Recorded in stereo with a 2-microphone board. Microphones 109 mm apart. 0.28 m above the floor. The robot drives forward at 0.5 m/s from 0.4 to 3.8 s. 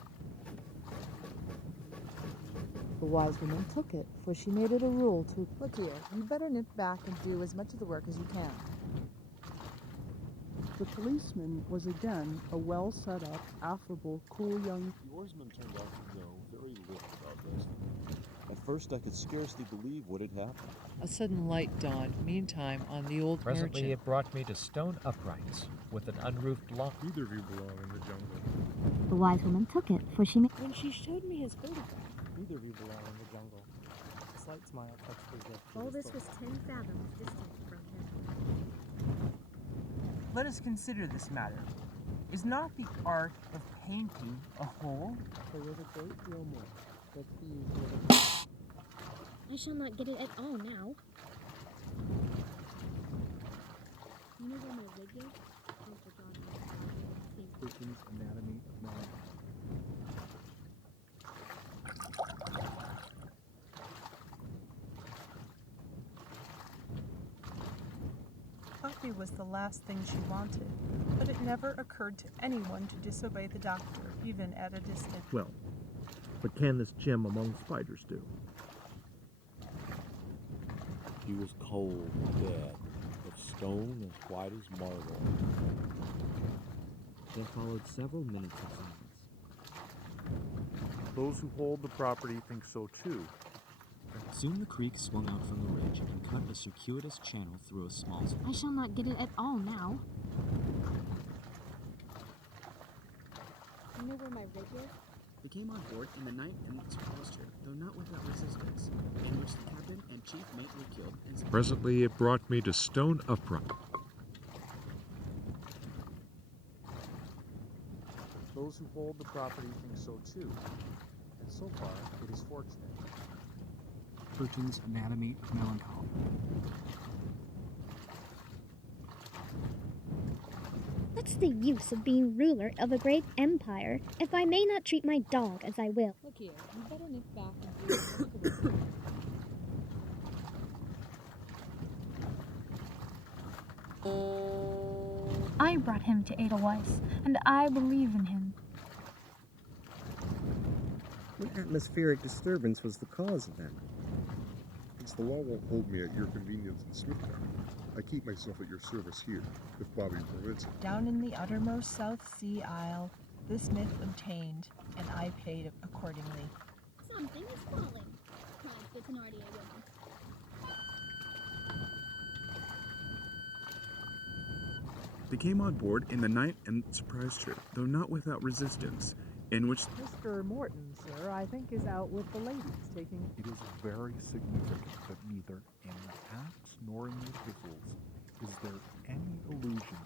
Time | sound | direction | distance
3.0 | a woman speaking | 80° left | ?
5.6 | a woman speaking | 40° left (ahead or behind) | ?
10.8 | a woman speaking | 15° right (ahead or behind) | ?
15.0 | a man speaking | 85° right | ?
18.5 | a man speaking | 85° right | ?
21.0 | a woman speaking | 5° right (ahead or behind) | ?
23.4 | a man speaking | 10° right (ahead or behind) | ?
27.0 | a man speaking | 20° left (ahead or behind) | ?
29.1 | a woman speaking | 15° right (ahead or behind) | ?
30.6 | a woman speaking | 75° left (ahead or behind) | ?
32.4 | a man speaking | 70° left (ahead or behind) | ?
35.8 | a woman speaking | 25° left (ahead or behind) | ?
40.3 | a man speaking | 30° left (ahead or behind) | ?
45.5 | a woman speaking | 70° left (ahead or behind) | ?
48.1 | a snare drum | 60° right (ahead or behind) | ?
49.5 | a woman speaking | 55° right (ahead or behind) | ?
54.4 | a woman speaking | 65° left (ahead or behind) | ?
57.6 | a man speaking | 25° right (ahead or behind) | ?
61.9 | a splash | 35° right (ahead or behind) | ?
68.8 | a woman speaking | 25° right (ahead or behind) | ?
75.3 | a man speaking | 20° right (ahead or behind) | ?
81.3 | a man speaking | 20° left (ahead or behind) | ?
87.3 | a man speaking | 65° left (ahead or behind) | ?
91.2 | a man speaking | 15° left (ahead or behind) | ?
94.3 | a man speaking | 50° left (ahead or behind) | ?
98.4 | a woman speaking | 45° left (ahead or behind) | ?
104.0 | a woman speaking | 75° left (ahead or behind) | ?
105.4 | a man speaking | 45° right (ahead or behind) | ?
111.5 | a man speaking | 5° left (ahead or behind) | ?
113.7 | frying | 45° right (ahead or behind) | ?
118.5 | a man speaking | 35° left (ahead or behind) | ?
124.4 | a man speaking | 30° right (ahead or behind) | ?
131.2 | a woman speaking | 10° left (ahead or behind) | ?
136.2 | a woman speaking | 55° left (ahead or behind) | ?
137.9 | a cough | 25° right (ahead or behind) | ?
144.1 | a guitar | 55° right (ahead or behind) | ?
145.6 | a woman speaking | 15° right (ahead or behind) | ?
151.4 | a man speaking | 25° right (ahead or behind) | ?
155.0 | a man speaking | 35° right (ahead or behind) | ?
160.8 | a woman speaking | 10° left (ahead or behind) | ?
167.0 | a woman speaking | 60° right (ahead or behind) | ?
170.6 | a flute | 55° right (ahead or behind) | ?
175.3 | a man speaking | 25° left (ahead or behind) | ?
180.0 | a woman speaking | centre (ahead or behind) | ?
183.4 | a man speaking | 10° left (ahead or behind) | ?